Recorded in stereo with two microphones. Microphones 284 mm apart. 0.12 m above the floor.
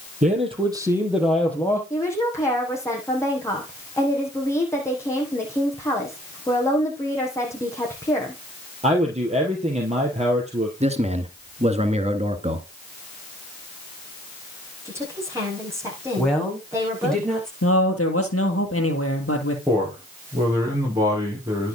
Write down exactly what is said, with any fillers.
Then it would seem that I have lost... The original pair were sent from Bangkok, and it is believed that they came from the king's palace, where alone the breed are said to be kept pure. I would do everything in my power to... This man was Ramiro Dorco. He took his hand and stepped in. Well, they were both... he did not... No, there was no hope anywhere, but with... Or, whether in the body there is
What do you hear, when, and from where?
0.2 s a man speaking: 25° right (ahead or behind), 3.5 m; by 1.8 s 10° left (ahead or behind), 4 m
1.9 s a woman speaking: 10° left (ahead or behind), 5 m
8.8 s a man speaking: 25° right (ahead or behind), 2.5 m
10.8 s a man speaking: 25° right (ahead or behind), 1.3 m
14.8 s a woman speaking: 10° right (ahead or behind), 8.5 m
16.2 s a woman speaking: centre (ahead or behind), 5.5 m
17.6 s a man speaking: 55° left (ahead or behind), 2.5 m
19.7 s a man speaking: 10° right (ahead or behind), 6 m